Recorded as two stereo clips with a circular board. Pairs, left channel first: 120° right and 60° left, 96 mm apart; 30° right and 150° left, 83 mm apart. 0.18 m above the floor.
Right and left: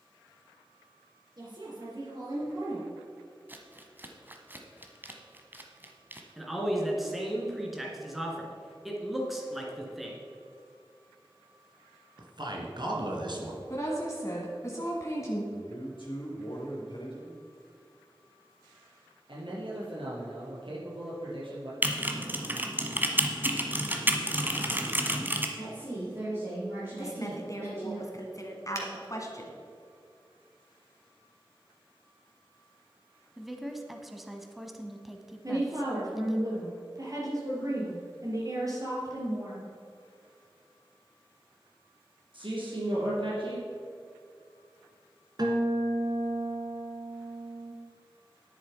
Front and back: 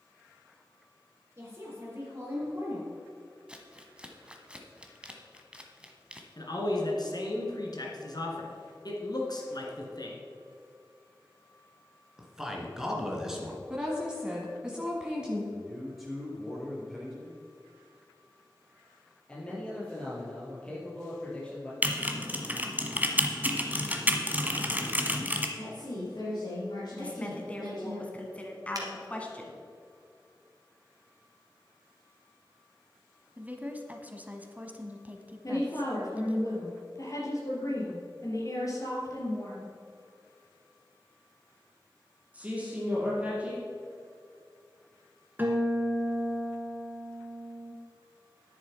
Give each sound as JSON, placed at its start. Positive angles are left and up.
{"t": 1.4, "sound": "a woman speaking", "azimuth_deg": 95, "distance_m": 4.5}
{"t": 3.5, "sound": "crumpling", "azimuth_deg": 85, "distance_m": 1.2}
{"t": 6.4, "sound": "a man speaking", "azimuth_deg": -25, "distance_m": 2.5}
{"t": 12.2, "sound": "a man speaking", "azimuth_deg": 65, "distance_m": 2.5}
{"t": 13.7, "sound": "a woman speaking", "azimuth_deg": -135, "distance_m": 1.5}
{"t": 15.5, "sound": "a man speaking", "azimuth_deg": -120, "distance_m": 3.0}
{"t": 19.3, "sound": "a man speaking", "azimuth_deg": 45, "distance_m": 4.0}
{"t": 21.8, "sound": "typing on a keyboard", "azimuth_deg": 100, "distance_m": 1.2}
{"t": 25.6, "sound": "a woman speaking", "azimuth_deg": 0, "distance_m": 4.5}
{"t": 27.0, "sound": "a woman speaking", "azimuth_deg": -95, "distance_m": 2.0}
{"t": 28.8, "sound": "a finger snap", "azimuth_deg": -175, "distance_m": 2.0}
{"t": 33.4, "sound": "a woman speaking", "azimuth_deg": 140, "distance_m": 1.1}
{"t": 35.4, "sound": "a woman speaking", "azimuth_deg": 15, "distance_m": 4.0}
{"t": 42.3, "sound": "a man speaking", "azimuth_deg": 80, "distance_m": 4.0}
{"t": 45.4, "sound": "a guitar", "azimuth_deg": 85, "distance_m": 2.0}